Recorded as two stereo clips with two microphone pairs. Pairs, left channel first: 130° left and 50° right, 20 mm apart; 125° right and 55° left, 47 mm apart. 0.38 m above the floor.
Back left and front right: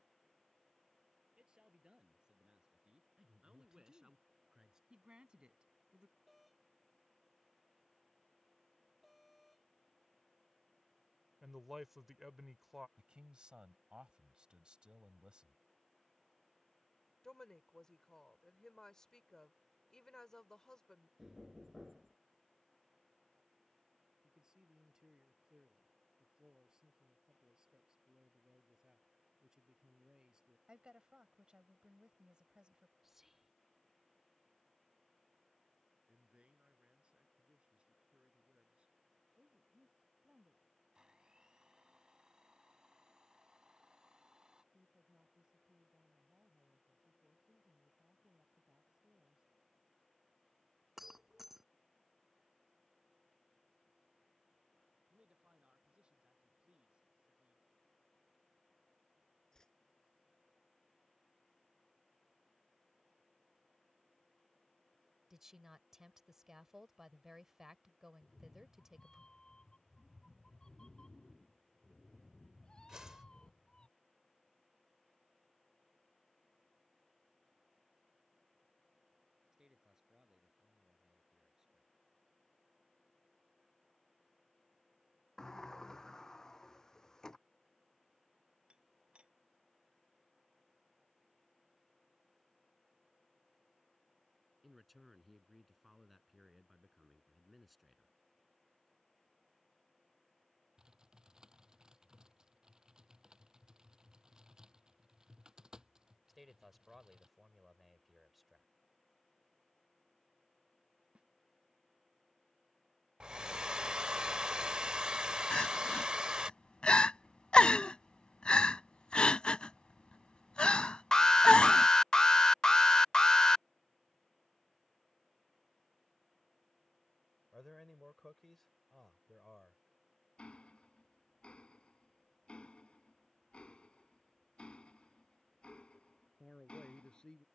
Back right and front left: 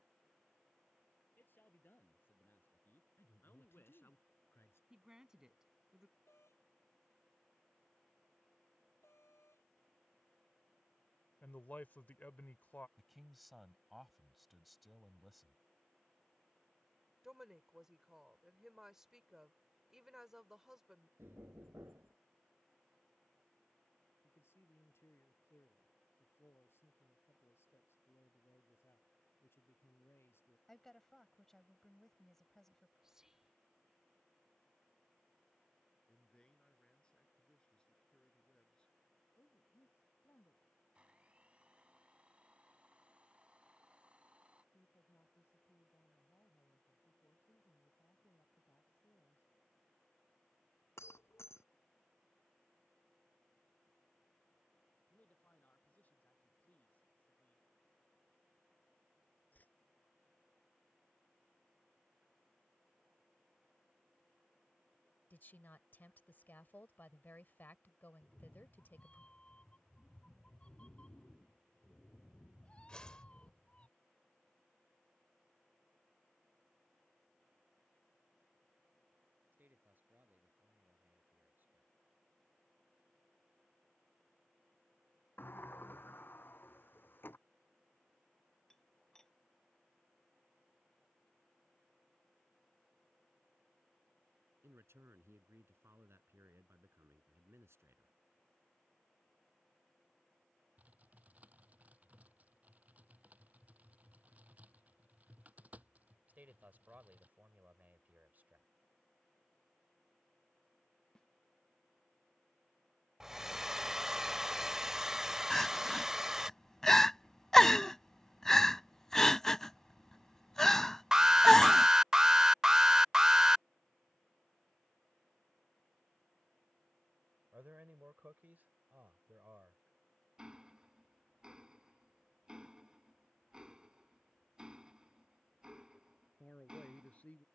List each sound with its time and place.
1.4 s a man speaking: 85° right; by 4.2 s 95° right
3.2 s a man speaking: 100° right
4.9 s a woman speaking: 20° right
6.3 s a doorbell: 135° right
11.4 s a man speaking: 115° right
13.0 s a man speaking: 35° right
17.2 s a woman speaking: 125° left
21.2 s knocking: 35° left
24.2 s a man speaking: 95° right
30.7 s a woman speaking: 45° right
33.0 s whispering: 5° right
36.1 s a man speaking: 55° right
39.4 s a woman speaking: 95° right
41.0 s a blender: 5° right
44.7 s a woman speaking: 95° right
51.0 s breaking glass: 120° right
55.1 s a man speaking: 70° right
59.5 s a whoosh: 175° right
65.3 s a woman speaking: 105° right
68.2 s a cat meowing: 175° left
72.9 s a whoosh: 65° right
79.5 s a man speaking: 10° left
85.4 s a sliding door: 165° right
88.7 s dishes clattering: 45° right
94.6 s a man speaking: 40° left
100.8 s typing on a keyboard: straight ahead
106.3 s a man speaking: 40° left
111.2 s a snare drum: 50° right
113.2 s a hair dryer: 20° right
115.5 s crying: 155° left
121.1 s an alarm: 125° left
127.5 s a man speaking: 65° left
130.4 s ticking: 125° left
136.4 s a man speaking: straight behind